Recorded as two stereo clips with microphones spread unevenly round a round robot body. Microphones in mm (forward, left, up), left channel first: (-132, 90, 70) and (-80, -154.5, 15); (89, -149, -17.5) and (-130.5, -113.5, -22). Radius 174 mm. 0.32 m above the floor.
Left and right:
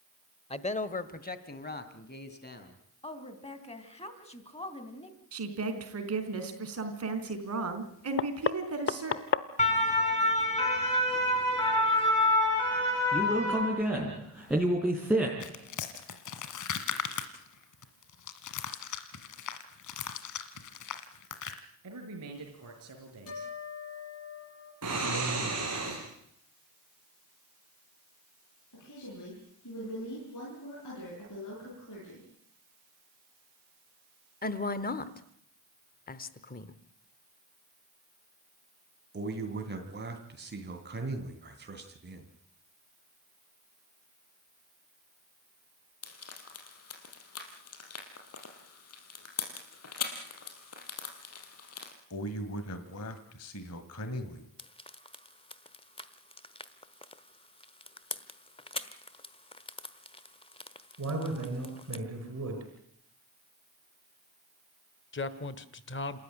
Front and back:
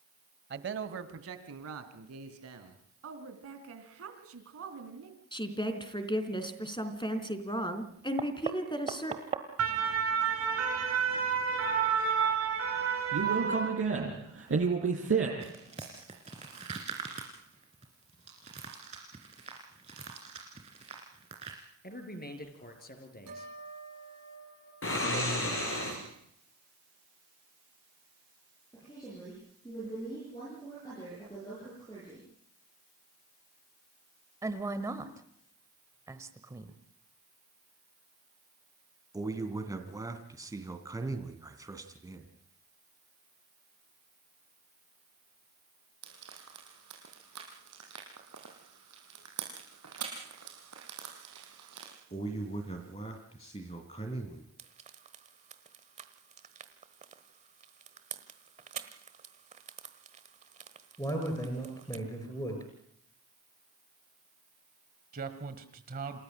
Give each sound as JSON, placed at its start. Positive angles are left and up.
{"t": 0.5, "sound": "a man speaking", "azimuth_deg": 175, "distance_m": 1.3}
{"t": 3.0, "sound": "a woman speaking", "azimuth_deg": 170, "distance_m": 3.0}
{"t": 5.3, "sound": "a woman speaking", "azimuth_deg": -80, "distance_m": 3.5}
{"t": 8.2, "sound": "knocking", "azimuth_deg": 120, "distance_m": 1.0}
{"t": 9.6, "sound": "a siren", "azimuth_deg": 165, "distance_m": 5.0}
{"t": 13.1, "sound": "a man speaking", "azimuth_deg": -165, "distance_m": 4.0}
{"t": 15.4, "sound": "tearing paper", "azimuth_deg": 100, "distance_m": 1.7}
{"t": 21.8, "sound": "a man speaking", "azimuth_deg": -55, "distance_m": 5.0}
{"t": 23.3, "sound": "a guitar", "azimuth_deg": 130, "distance_m": 8.5}
{"t": 24.8, "sound": "snoring", "azimuth_deg": -35, "distance_m": 5.0}
{"t": 28.7, "sound": "a woman speaking", "azimuth_deg": 70, "distance_m": 5.5}
{"t": 34.4, "sound": "a woman speaking", "azimuth_deg": 115, "distance_m": 1.2}
{"t": 39.1, "sound": "a man speaking", "azimuth_deg": -115, "distance_m": 3.0}
{"t": 46.0, "sound": "frying", "azimuth_deg": 125, "distance_m": 3.5}
{"t": 52.1, "sound": "a man speaking", "azimuth_deg": 60, "distance_m": 1.9}
{"t": 54.6, "sound": "frying", "azimuth_deg": 175, "distance_m": 1.3}
{"t": 61.0, "sound": "a man speaking", "azimuth_deg": -85, "distance_m": 6.0}
{"t": 65.1, "sound": "a man speaking", "azimuth_deg": 135, "distance_m": 1.6}